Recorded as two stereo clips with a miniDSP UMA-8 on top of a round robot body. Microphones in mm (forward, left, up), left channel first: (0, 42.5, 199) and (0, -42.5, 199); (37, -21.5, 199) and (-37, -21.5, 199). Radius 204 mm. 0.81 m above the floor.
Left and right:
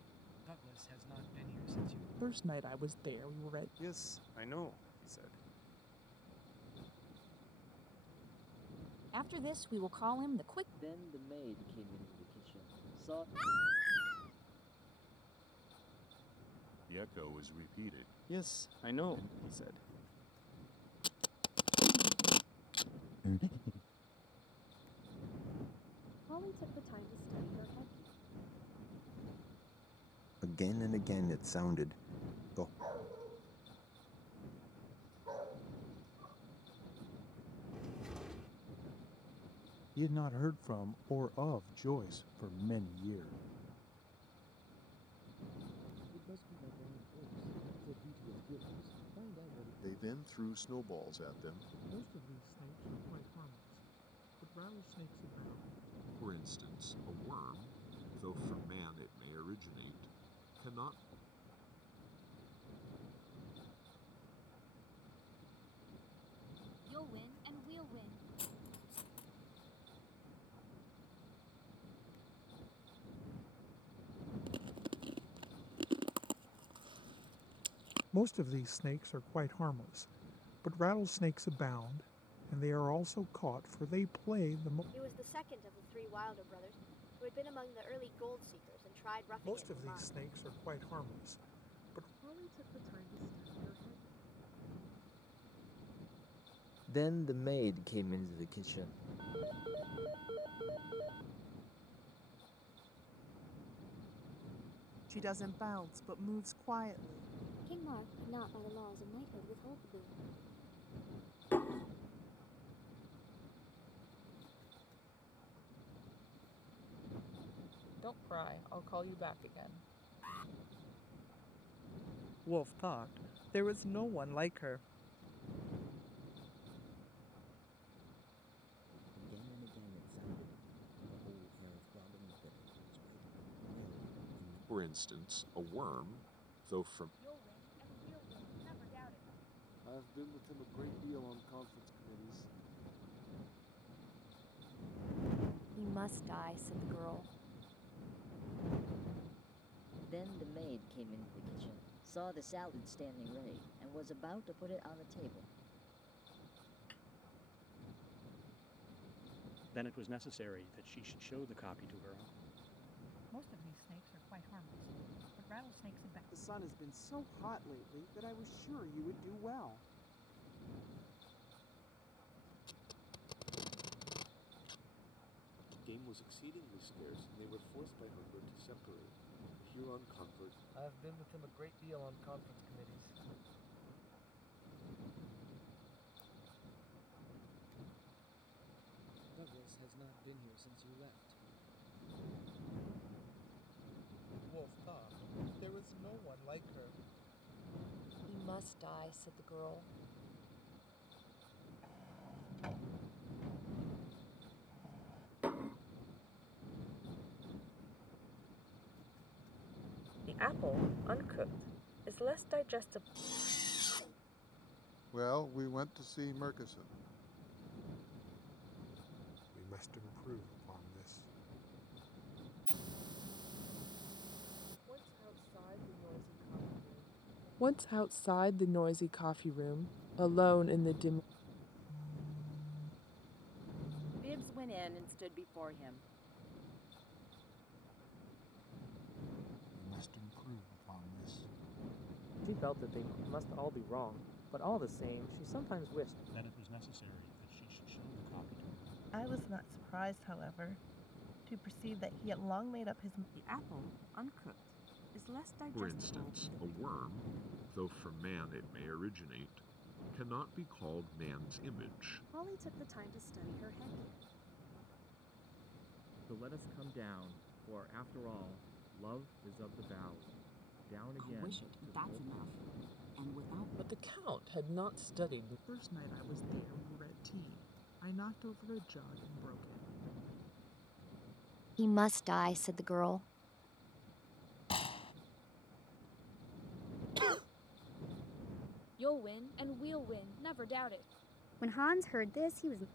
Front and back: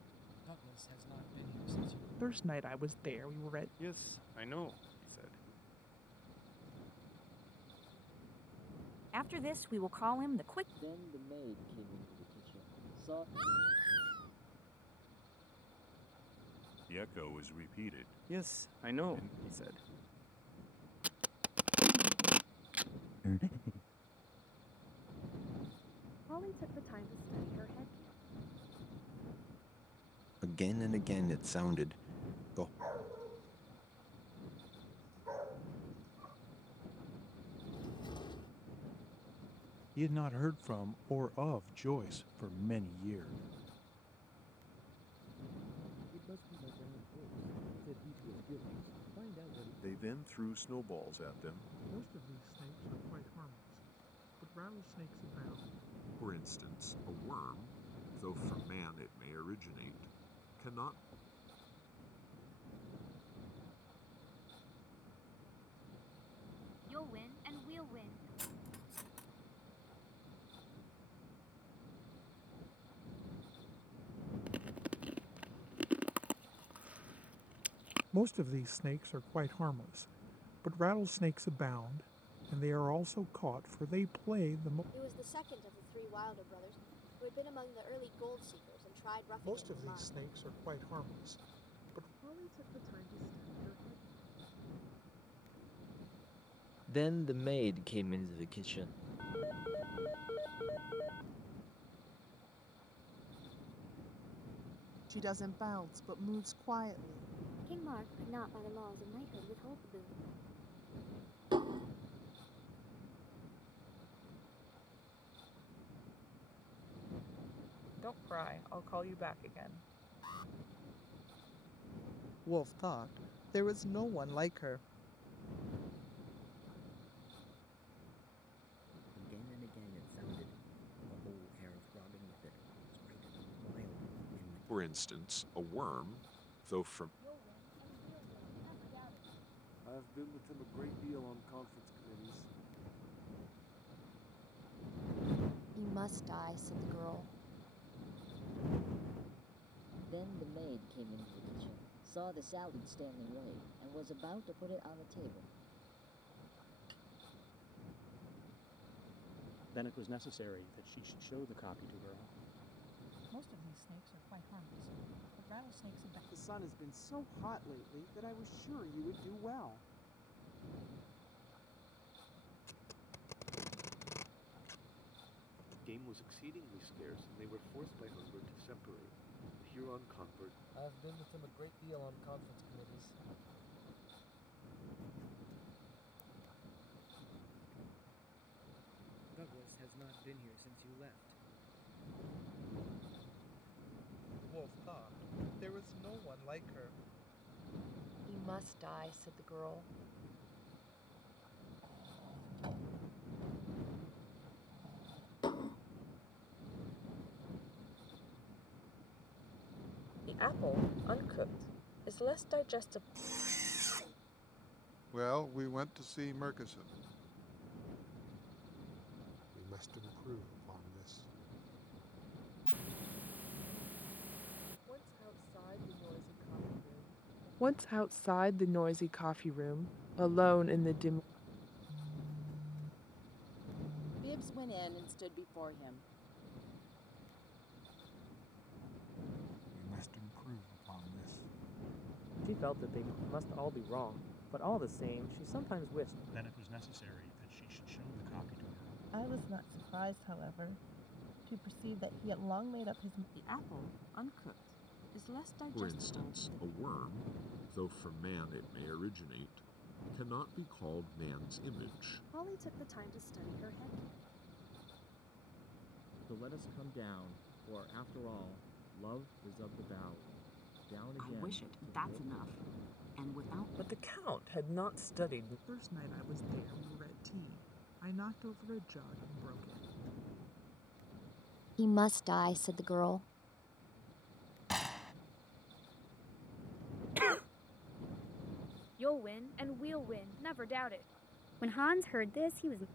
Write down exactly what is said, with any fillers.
Douglas has not been here since you... First night I was there, we were at... Yes, I know, he said. After this, we will call him the quick... Then the maid came into the kitchen. Saw... The echo was repeated. Yes, I know, he said. Holly took the time to study her head. Again and again it sounded. Go. He had not heard from or of Joyce for many years. It must be my damn voice, said he to his gillies. Find out what it... They then threw snowballs at them. Most of these snakes are quite harmless, but rattlesnakes abound. For instance, a worm, though from man it may originate, cannot... You'll win, and we'll win. Most of these snakes are quite harmless, but rattlesnakes abound, and they are also caught, for they play the mo- He was the second of the three Wilder brothers, who had been among the early gold seekers and tried roughing Most of these mine. snakes are quite harmless, but Holly took the time to study her head. Then the maid came into the kitchen. She doesn't bounce, but moves quietly. King Mark could not, by the laws of knighthood, withhold the boon. Don't cry. I'll call you back again. Wolf thought there was no one like her. Again and again it sounded. The whole air of throbbing with it was right wild. For instance, a worm, though from... I've been with him a great deal on conference committees. He must die, said the girl. Then the maid came into the kitchen, saw the salad standing ready, and was about to put it on the table. Then it was necessary that she should show the copy to her uncle. Most of these snakes are quite harmless, but rattlesnakes abound. The sun has been so hot lately that I was sure you would do well. Game was exceedingly scarce, and they were forced by hunger to separate. The Huron convert. I've been with him a great deal on conference committees. Douglas has not been here since you left. Wolf thought there was no one like her. He must die, said the girl. The apple, uncooked, is less digestible. Well, we went to see Murkison. We must improve upon this. Once outside the noisy coffee room, Once outside the noisy coffee room, alone in the dim... Bibbs went in and stood before him. We must improve upon this. She felt that they must all be wrong, but all the same, she sometimes wished that it was necessary that she should show the copy to her. I was not surprised, however, to perceive that he had long made up his... The apple, uncooked, is less digestible. For instance, a worm, though from man it may originate, cannot be called man's image. Holly took the time to study her headgear. So let us come down, for after all, love is of the valley. Down again. I wish it. That's enough. And without... But the Count had not studied. The first night I was there, we were at tea. I knocked over a jug and broke it. He must die, said the girl. You'll win, and we'll win. Never doubt it. When Hans heard this, he was...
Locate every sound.
0.5 s a man speaking: 10° right
2.2 s a woman speaking: 105° right
3.8 s a man speaking: 60° left
9.1 s a woman speaking: 115° right
10.8 s a man speaking: 175° right
13.3 s a baby crying: 175° left
16.9 s a man speaking: 55° right
18.3 s a man speaking: 120° left
21.0 s tape being pulled: 105° left
23.2 s breathing: 60° left
26.3 s a woman speaking: 70° left
30.4 s a man speaking: 90° left
32.8 s a dog barking: 130° right
37.7 s a cupboard door: 5° right
40.0 s a man speaking: 90° left
46.1 s a man speaking: 115° right
49.8 s a man speaking: 55° left
51.9 s a man speaking: 100° left
56.2 s a man speaking: 55° right
61.1 s a thud: 95° left
66.9 s a woman speaking: 110° right
68.4 s cutlery clinking: 90° left
74.5 s chewing: 110° right
78.1 s a man speaking: 135° left
84.9 s a woman speaking: 15° left
89.4 s a man speaking: 150° left
92.2 s a woman speaking: 145° right
96.9 s a man speaking: 75° left
99.2 s a phone ringing: 65° right
105.1 s a woman speaking: 150° right
107.7 s a woman speaking: 110° left
111.5 s dishes clattering: 160° left
118.0 s a woman speaking: 60° left
120.2 s an alarm: 20° left
122.5 s a woman speaking: 25° left
129.2 s a man speaking: 70° right
134.7 s a man speaking: 90° right
137.2 s a woman speaking: 160° left
139.8 s a man speaking: 55° left
145.8 s a woman speaking: 155° right
150.1 s a man speaking: 175° left
156.9 s a snare drum: 165° left
159.7 s a man speaking: 5° left
163.3 s a man speaking: 165° right
166.3 s a woman speaking: 40° left
172.7 s tape being pulled: 55° left
175.9 s a man speaking: 105° left
180.7 s a man speaking: 15° right
186.2 s a ringtone: 45° right
189.4 s a man speaking: 115° right
194.5 s a woman speaking: 80° left
198.3 s a woman speaking: 100° left
201.8 s a sliding door: 170° right
205.4 s dishes clattering: 20° right
210.3 s a woman speaking: 20° right
213.2 s a zipper: 125° left
215.1 s a man speaking: 95° left
219.5 s a man speaking: 145° left
222.7 s a hiss: 115° right
224.9 s a woman speaking: 45° right
227.6 s a woman speaking: 75° left
231.7 s a phone buzzing: 150° left
234.2 s a woman speaking: 20° right
239.7 s a man speaking: 55° left
242.4 s a man speaking: 45° left
246.3 s a man speaking: 90° left
249.1 s a woman speaking: 175° left
253.3 s a woman speaking: 25° right
255.7 s a man speaking: 15° right
262.3 s a woman speaking: 35° right
266.3 s a man speaking: 25° right
271.2 s a woman speaking: 80° right
273.8 s a woman speaking: 60° right
275.7 s a woman speaking: 130° left
281.8 s a woman speaking: 5° left
284.7 s a gunshot: 90° left
287.2 s a cough: 115° right
289.0 s a woman speaking: 65° left
291.6 s a woman speaking: 50° left